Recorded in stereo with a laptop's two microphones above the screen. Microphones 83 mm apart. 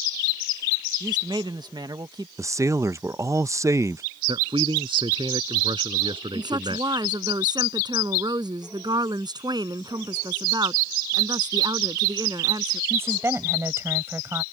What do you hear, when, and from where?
1.0 s a man speaking: 60° right (ahead or behind)
2.4 s a man speaking: 40° right (ahead or behind)
4.3 s a man speaking: 80° right
6.3 s a woman speaking: 55° right (ahead or behind)
12.9 s a woman speaking: 30° right (ahead or behind)